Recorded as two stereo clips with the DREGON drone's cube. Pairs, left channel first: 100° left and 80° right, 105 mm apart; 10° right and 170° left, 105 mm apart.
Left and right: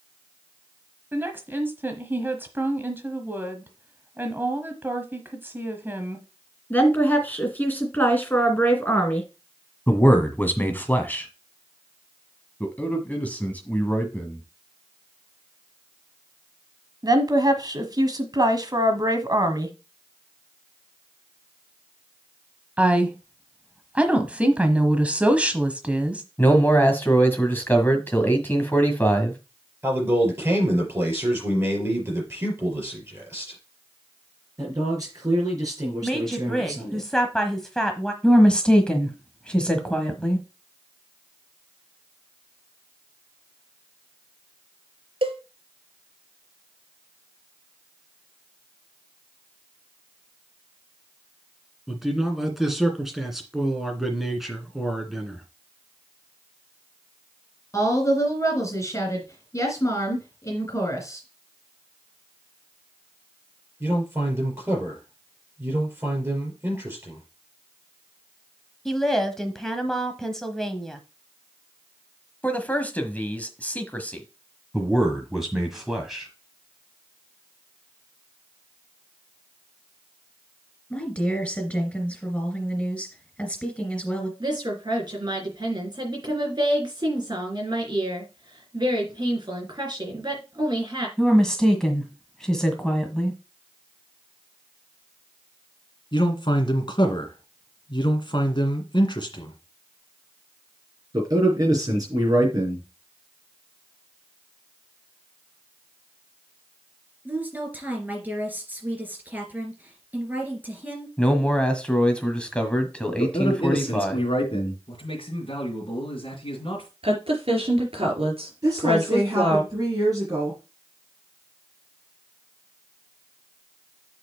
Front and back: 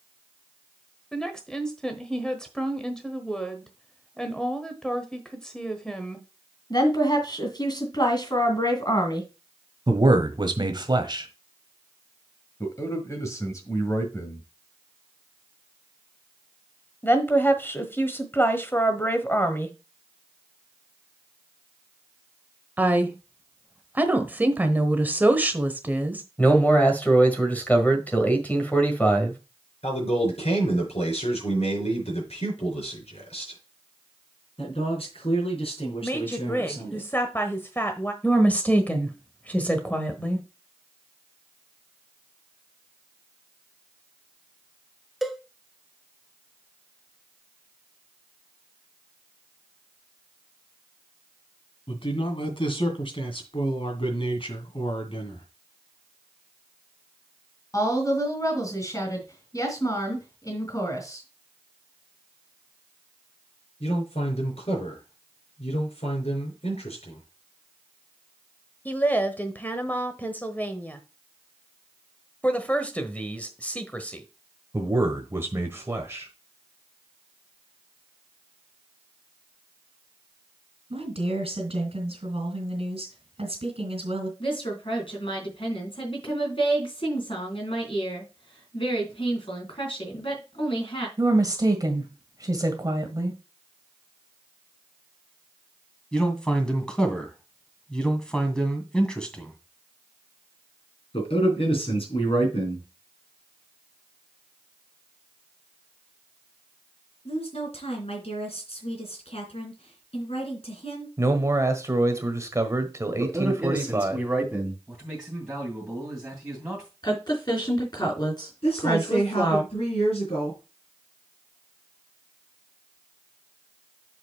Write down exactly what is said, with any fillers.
The next instant he had sprung into the wood, and all that Dorothy could see of him. Then perhaps a few supplies for our brave army. The Word was made flesh. So out of innocence we ripen. Then perhaps a few supplies for our brave army. I... I don't think I know what a socialist is. No more asteroids were discovered till eighteen forty-five. How the gold came in the placers we may leave to the pupil to suggest. That dogs clearly distinguished the Major Grig, who sat by his fat wife. You are mistaken, she said quietly. But do not let this circumstance spoil our good nature or our dinner. All the little Ruggleses shouted, "Yes, marm," in chorus. You don't find them clever. You don't find them interesting. He lived in Panama, Pennsylvania. For the first of these, secrecy. The Word was made flesh. My dear, said Jenkins, revolving the news, and speaking as well. This reproach of my dependence had become a vague sing-song in my ear, very painful and crushing, but only half. You are mistaken, she said quietly. You don't find them clever. You don't find them interesting. So out of innocence we ripen. Lose no time, my dearest, sweetest Catherine, in writing to him. No more asteroids were discovered till eighteen forty-five. We ripen. What makes him valuable is that he is not... Cut the fish into cutlets. This likely happened three years ago.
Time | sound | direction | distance
1.1 | a woman speaking | 85° right | 1.2 m
6.7 | a woman speaking | 30° left | 2 m
9.9 | a man speaking | 165° left | 1.2 m
12.6 | a man speaking | 35° left | 1.5 m
17.0 | a woman speaking | 70° right | 1.2 m
22.8 | a woman speaking | 140° right | 1.0 m
26.4 | a man speaking | 50° left | 1.6 m
29.8 | a man speaking | 15° right | 5 m
34.6 | a man speaking | 25° right | 4.5 m
36.0 | a woman speaking | 20° left | 1.0 m
38.2 | a woman speaking | 35° left | 1.5 m
45.2 | a cowbell | 100° right | 0.7 m
51.9 | a man speaking | 10° left | 2 m
57.7 | a woman speaking | 45° left | 2.5 m
63.8 | a man speaking | 10° right | 5 m
68.8 | a woman speaking | 20° left | 1.1 m
72.4 | a man speaking | 50° left | 1.1 m
74.7 | a man speaking | 160° right | 1.3 m
80.9 | a woman speaking | straight behind | 3 m
84.4 | a woman speaking | 35° right | 3.5 m
91.2 | a woman speaking | straight behind | 1.9 m
96.1 | a man speaking | 70° left | 2.0 m
101.1 | a man speaking | 30° right | 3.5 m
107.2 | a woman speaking | 5° right | 3 m
111.2 | a man speaking | 170° left | 1.4 m
113.2 | a man speaking | 95° left | 3 m
114.9 | a man speaking | 90° left | 2.5 m
117.0 | a woman speaking | 55° right | 3.5 m
118.6 | a woman speaking | 25° right | 4 m